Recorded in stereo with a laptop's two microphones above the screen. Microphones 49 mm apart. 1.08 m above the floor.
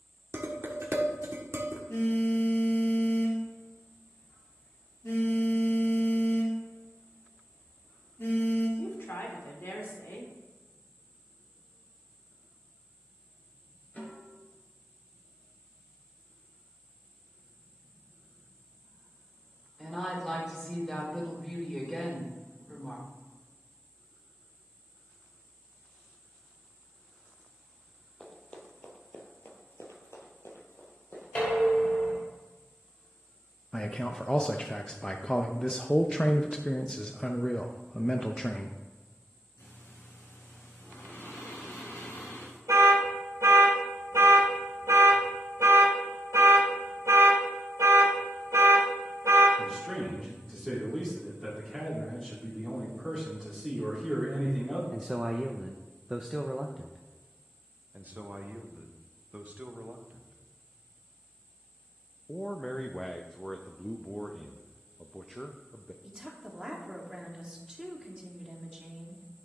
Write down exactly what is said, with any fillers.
You've tried it, I dare say. And I'd like to see that little beauty again, remarked. I account for all such facts by calling this whole train of experiences unreal, a mental train. It's strange, to say the least of it, that the Cadman should be the only person to see or hear anything of it. And so I yielded, though still reluctant. And so I yielded, though still reluctant. Four merry wags were at the Blue Boar Inn, a butcher, a baker. You tucked the black robe round us too, continued Emma Jane.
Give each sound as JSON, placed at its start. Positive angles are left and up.
{"t": 0.3, "sound": "dishes clattering", "side_deg": -55, "distance_m": 1.7}
{"t": 1.9, "sound": "a phone buzzing", "side_deg": 55, "distance_m": 3.0}
{"t": 8.8, "sound": "a woman speaking", "side_deg": 50, "distance_m": 2.5}
{"t": 14.0, "sound": "a snare drum", "side_deg": 35, "distance_m": 3.0}
{"t": 19.8, "sound": "a woman speaking", "side_deg": 10, "distance_m": 3.5}
{"t": 28.2, "sound": "running footsteps", "side_deg": 15, "distance_m": 2.0}
{"t": 31.4, "sound": "dishes clattering", "side_deg": 25, "distance_m": 2.5}
{"t": 33.7, "sound": "a man speaking", "side_deg": 20, "distance_m": 0.6}
{"t": 39.6, "sound": "breathing", "side_deg": 70, "distance_m": 3.0}
{"t": 42.7, "sound": "an alarm", "side_deg": -85, "distance_m": 3.0}
{"t": 49.6, "sound": "a man speaking", "side_deg": 0, "distance_m": 3.0}
{"t": 54.9, "sound": "a man speaking", "side_deg": -10, "distance_m": 0.6}
{"t": 57.9, "sound": "a man speaking", "side_deg": -30, "distance_m": 1.1}
{"t": 62.3, "sound": "a man speaking", "side_deg": 10, "distance_m": 0.6}
{"t": 66.0, "sound": "a woman speaking", "side_deg": -15, "distance_m": 2.0}